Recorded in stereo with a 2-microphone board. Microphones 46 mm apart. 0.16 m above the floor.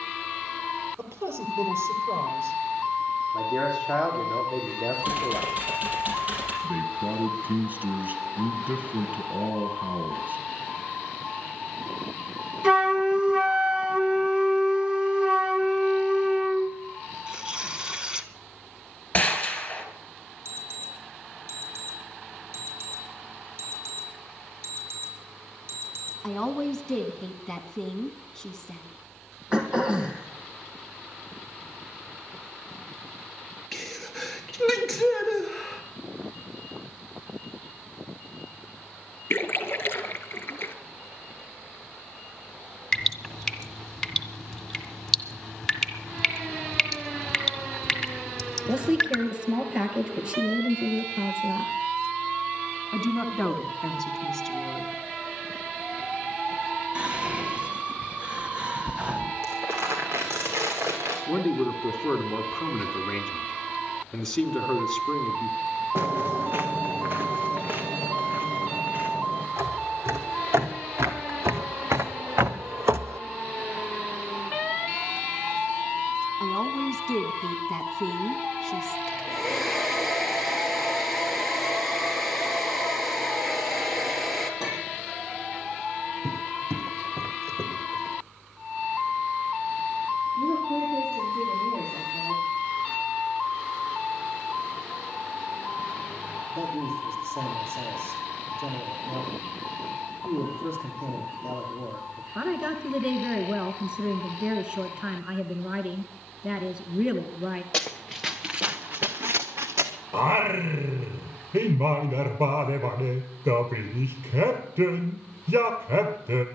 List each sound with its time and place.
1.0 s a woman speaking: 70° right (ahead or behind), 3.5 m
3.3 s a man speaking: centre (ahead or behind), 5 m
5.0 s typing on a keyboard: 30° right (ahead or behind), 5.5 m
6.6 s a man speaking: 40° right (ahead or behind), 1.8 m
12.6 s a flute: 20° right (ahead or behind), 1.4 m
17.3 s tearing paper: 20° right (ahead or behind), 1.3 m
19.1 s a gunshot: 25° left (ahead or behind), 2.5 m
20.4 s an alarm: 60° right (ahead or behind), 4.5 m
26.2 s a woman speaking: 10° left (ahead or behind), 1.3 m
29.5 s throat clearing: 20° right (ahead or behind), 2.5 m
33.7 s a sneeze: 5° left (ahead or behind), 2.5 m
39.3 s a splash: 50° left (ahead or behind), 1.5 m
42.9 s dripping: 5° left (ahead or behind), 1.8 m
48.7 s a woman speaking: 20° right (ahead or behind), 2.5 m
52.9 s a woman speaking: 10° left (ahead or behind), 1.1 m
57.0 s whispering: 25° right (ahead or behind), 1.4 m
59.4 s crumpling: 70° right (ahead or behind), 4.5 m
61.3 s a man speaking: 10° left (ahead or behind), 1.2 m
66.0 s footsteps: 60° right (ahead or behind), 1.1 m; by 69.5 s 40° right (ahead or behind), 3.5 m
69.6 s footsteps: 75° right (ahead or behind), 3 m; by 73.2 s 80° right, 0.5 m
76.4 s a woman speaking: 10° left (ahead or behind), 1.1 m
79.1 s a hair dryer: centre (ahead or behind), 2.5 m
84.6 s a clink: 5° right (ahead or behind), 5 m
86.2 s footsteps: 85° right, 3 m; by 88.2 s 75° right (ahead or behind), 3.5 m
90.4 s a woman speaking: 55° right (ahead or behind), 6.5 m
96.5 s a man speaking: 60° right (ahead or behind), 5 m
102.3 s a woman speaking: 20° right (ahead or behind), 1.6 m
107.7 s running footsteps: 20° left (ahead or behind), 1.5 m; by 109.9 s 80° right, 2 m
110.1 s singing: 70° right (ahead or behind), 1.8 m